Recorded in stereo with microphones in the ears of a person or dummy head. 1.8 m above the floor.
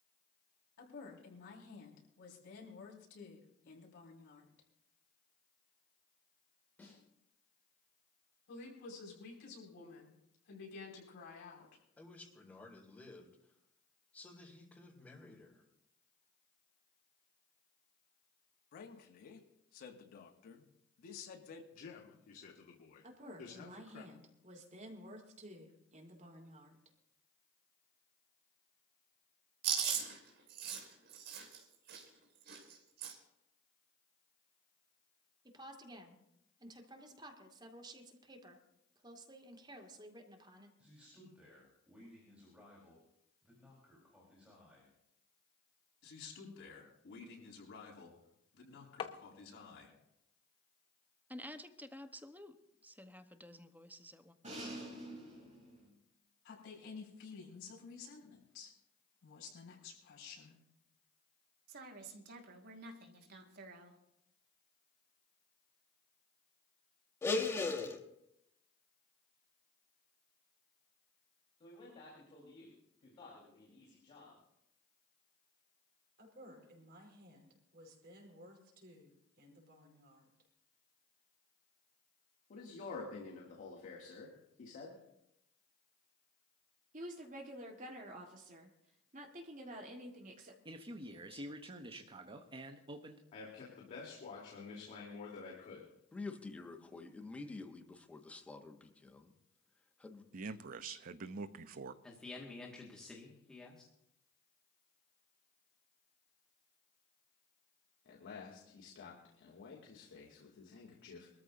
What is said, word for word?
A bird in my hand was then worth two in the barnyard. Philippe was as weak as a woman and began to cry out. I wish Bernard had lived so that he could have married her. Frankly, said the doctor, this advent... Jem, he said to the boy, a bird in my hand was then worth two in the barnyard. He paused again, and took from his pocket several sheets of paper, closely and carelessly written upon it. As he stood there, waiting his arrival, the knocker caught his eye. As he stood there, waiting his arrival, the knocker caught his eye. An adjective absolute, said half a dozen voices at once. Had they any feelings of resentment? Was the next question. Cyrus and Deborah were nothing if not thorough. So we went back and told you, who thought it would be an easy job. A bird in my hand was then worth two in the barnyard. What is your opinion of the whole affair, sir? He said. He was the regular gunner officer, not thinking about anything except... In a few years, he returned to Chicago and opened... I have kept the best watch on Miss Langmore that I could. Three of the Iroquois, immediately before the slaughter began, had... The Empress had been looking for. Has the enemy entered the city, he asked. At last, he stopped and wiped his face with his handkerchief.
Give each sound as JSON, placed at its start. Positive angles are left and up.
{"t": 0.8, "sound": "a woman speaking", "side_deg": 70, "distance_m": 5.0}
{"t": 6.8, "sound": "a snare drum", "side_deg": 10, "distance_m": 5.0}
{"t": 8.5, "sound": "a woman speaking", "side_deg": 75, "distance_m": 6.0}
{"t": 12.0, "sound": "a man speaking", "side_deg": 10, "distance_m": 2.5}
{"t": 18.7, "sound": "a man speaking", "side_deg": 60, "distance_m": 1.8}
{"t": 21.7, "sound": "a man speaking", "side_deg": 60, "distance_m": 1.8}
{"t": 23.0, "sound": "a woman speaking", "side_deg": -45, "distance_m": 2.5}
{"t": 29.6, "sound": "chewing", "side_deg": -60, "distance_m": 3.0}
{"t": 35.5, "sound": "a woman speaking", "side_deg": -30, "distance_m": 2.0}
{"t": 40.8, "sound": "a man speaking", "side_deg": -10, "distance_m": 4.0}
{"t": 46.0, "sound": "a man speaking", "side_deg": 85, "distance_m": 8.0}
{"t": 49.0, "sound": "tapping", "side_deg": 40, "distance_m": 0.8}
{"t": 51.3, "sound": "a woman speaking", "side_deg": -10, "distance_m": 1.0}
{"t": 54.4, "sound": "a rattle", "side_deg": -40, "distance_m": 3.5}
{"t": 56.5, "sound": "a woman speaking", "side_deg": 80, "distance_m": 6.0}
{"t": 61.7, "sound": "a woman speaking", "side_deg": -65, "distance_m": 1.8}
{"t": 67.2, "sound": "a blender", "side_deg": 20, "distance_m": 2.0}
{"t": 71.6, "sound": "a man speaking", "side_deg": 40, "distance_m": 4.0}
{"t": 76.2, "sound": "a woman speaking", "side_deg": -65, "distance_m": 5.0}
{"t": 82.5, "sound": "a man speaking", "side_deg": 55, "distance_m": 2.5}
{"t": 86.9, "sound": "a woman speaking", "side_deg": -50, "distance_m": 1.6}
{"t": 90.7, "sound": "a man speaking", "side_deg": -35, "distance_m": 0.9}
{"t": 93.3, "sound": "a man speaking", "side_deg": 45, "distance_m": 3.5}
{"t": 96.1, "sound": "a man speaking", "side_deg": 10, "distance_m": 1.5}
{"t": 100.3, "sound": "a man speaking", "side_deg": -55, "distance_m": 0.6}
{"t": 102.0, "sound": "a man speaking", "side_deg": 5, "distance_m": 1.8}
{"t": 108.0, "sound": "a man speaking", "side_deg": 75, "distance_m": 2.5}